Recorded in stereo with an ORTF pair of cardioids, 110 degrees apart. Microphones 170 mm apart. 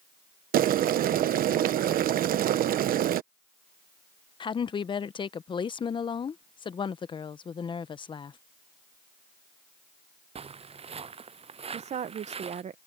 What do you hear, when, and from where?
0.5 s boiling: 60° right
4.4 s a woman speaking: 30° left
10.3 s footsteps: 35° right
11.7 s a woman speaking: 40° right